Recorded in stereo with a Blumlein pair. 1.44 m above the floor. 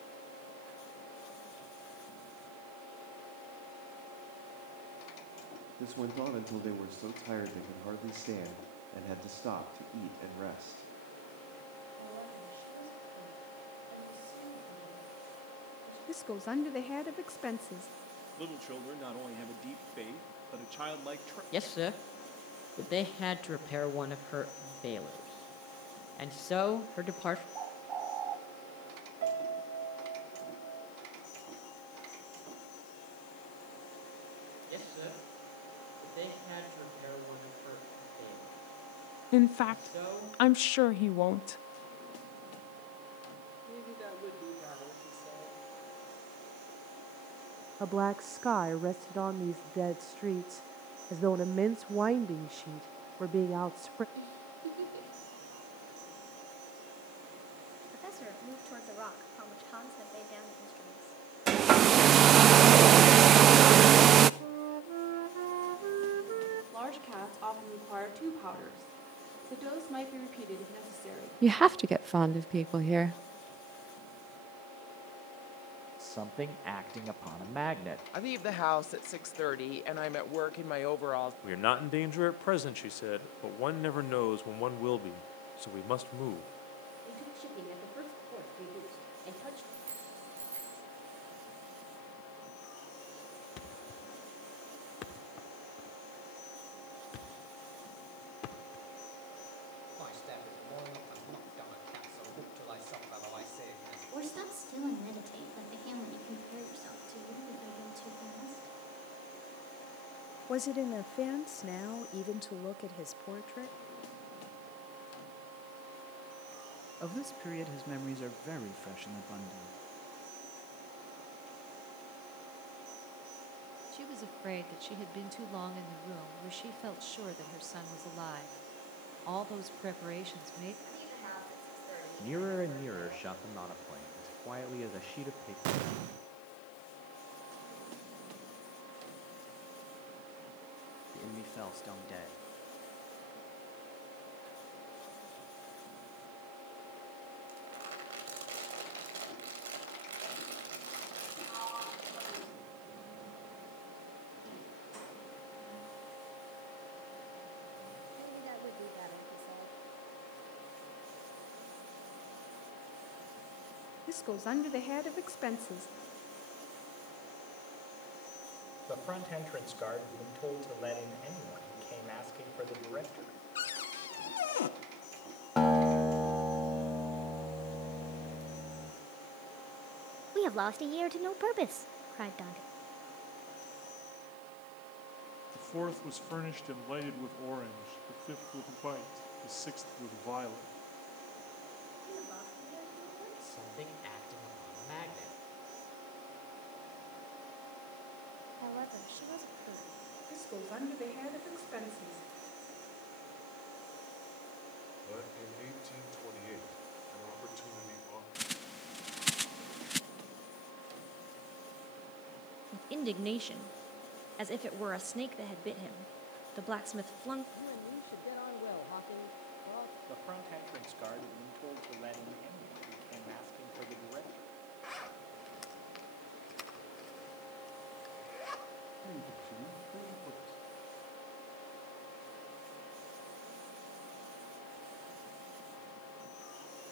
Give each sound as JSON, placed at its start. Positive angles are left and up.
{"t": 5.8, "sound": "a man speaking", "azimuth_deg": -50, "distance_m": 2.0}
{"t": 12.0, "sound": "a woman speaking", "azimuth_deg": -65, "distance_m": 8.0}
{"t": 16.1, "sound": "a woman speaking", "azimuth_deg": 15, "distance_m": 0.8}
{"t": 18.4, "sound": "a man speaking", "azimuth_deg": -15, "distance_m": 3.0}
{"t": 21.5, "sound": "a man speaking", "azimuth_deg": 30, "distance_m": 1.6}
{"t": 27.6, "sound": "a bird", "azimuth_deg": -30, "distance_m": 1.6}
{"t": 29.2, "sound": "a piano", "azimuth_deg": -60, "distance_m": 1.7}
{"t": 34.7, "sound": "a man speaking", "azimuth_deg": -60, "distance_m": 6.5}
{"t": 39.3, "sound": "a woman speaking", "azimuth_deg": 45, "distance_m": 0.5}
{"t": 43.7, "sound": "a woman speaking", "azimuth_deg": -20, "distance_m": 4.5}
{"t": 47.8, "sound": "a woman speaking", "azimuth_deg": -20, "distance_m": 0.7}
{"t": 54.1, "sound": "a giggle", "azimuth_deg": -65, "distance_m": 4.5}
{"t": 57.9, "sound": "a woman speaking", "azimuth_deg": -10, "distance_m": 4.0}
{"t": 61.5, "sound": "a hair dryer", "azimuth_deg": -30, "distance_m": 0.7}
{"t": 64.4, "sound": "a flute", "azimuth_deg": -55, "distance_m": 1.2}
{"t": 66.7, "sound": "a woman speaking", "azimuth_deg": -15, "distance_m": 4.5}
{"t": 71.4, "sound": "a woman speaking", "azimuth_deg": -15, "distance_m": 0.6}
{"t": 76.0, "sound": "a man speaking", "azimuth_deg": -10, "distance_m": 1.3}
{"t": 78.1, "sound": "a woman speaking", "azimuth_deg": 45, "distance_m": 0.7}
{"t": 81.4, "sound": "a man speaking", "azimuth_deg": 45, "distance_m": 1.0}
{"t": 87.0, "sound": "a woman speaking", "azimuth_deg": -25, "distance_m": 5.5}
{"t": 89.7, "sound": "a bicycle bell", "azimuth_deg": -65, "distance_m": 5.5}
{"t": 93.6, "sound": "a thud", "azimuth_deg": 30, "distance_m": 2.0}
{"t": 100.0, "sound": "a man speaking", "azimuth_deg": -40, "distance_m": 6.0}
{"t": 104.1, "sound": "a woman speaking", "azimuth_deg": -35, "distance_m": 5.5}
{"t": 110.5, "sound": "a woman speaking", "azimuth_deg": 30, "distance_m": 0.9}
{"t": 117.0, "sound": "a man speaking", "azimuth_deg": -5, "distance_m": 1.2}
{"t": 123.9, "sound": "a woman speaking", "azimuth_deg": -30, "distance_m": 1.9}
{"t": 130.8, "sound": "a woman speaking", "azimuth_deg": -60, "distance_m": 6.5}
{"t": 132.2, "sound": "a man speaking", "azimuth_deg": -5, "distance_m": 1.6}
{"t": 135.7, "sound": "an explosion", "azimuth_deg": -50, "distance_m": 0.8}
{"t": 141.1, "sound": "a man speaking", "azimuth_deg": 30, "distance_m": 1.5}
{"t": 147.5, "sound": "crumpling", "azimuth_deg": -60, "distance_m": 5.5}
{"t": 151.4, "sound": "a sliding door", "azimuth_deg": -30, "distance_m": 8.0}
{"t": 158.2, "sound": "a woman speaking", "azimuth_deg": -60, "distance_m": 1.6}
{"t": 164.1, "sound": "a woman speaking", "azimuth_deg": 40, "distance_m": 1.5}
{"t": 168.9, "sound": "a man speaking", "azimuth_deg": 10, "distance_m": 6.0}
{"t": 173.6, "sound": "a cupboard door", "azimuth_deg": 60, "distance_m": 1.3}
{"t": 175.6, "sound": "a guitar", "azimuth_deg": 10, "distance_m": 3.5}
{"t": 180.3, "sound": "a woman speaking", "azimuth_deg": -25, "distance_m": 0.6}
{"t": 185.6, "sound": "a man speaking", "azimuth_deg": 5, "distance_m": 2.0}
{"t": 192.1, "sound": "a woman speaking", "azimuth_deg": -20, "distance_m": 8.0}
{"t": 193.4, "sound": "a man speaking", "azimuth_deg": 20, "distance_m": 4.5}
{"t": 198.6, "sound": "a woman speaking", "azimuth_deg": -65, "distance_m": 1.2}
{"t": 200.3, "sound": "a woman speaking", "azimuth_deg": -15, "distance_m": 8.5}
{"t": 205.0, "sound": "a man speaking", "azimuth_deg": 15, "distance_m": 4.5}
{"t": 208.3, "sound": "a bird", "azimuth_deg": 0, "distance_m": 0.5}
{"t": 212.7, "sound": "a woman speaking", "azimuth_deg": -10, "distance_m": 1.6}
{"t": 217.5, "sound": "a man speaking", "azimuth_deg": 70, "distance_m": 0.7}
{"t": 220.1, "sound": "a man speaking", "azimuth_deg": -40, "distance_m": 2.5}
{"t": 224.8, "sound": "a zipper", "azimuth_deg": 5, "distance_m": 3.0}
{"t": 229.0, "sound": "a man speaking", "azimuth_deg": -15, "distance_m": 3.5}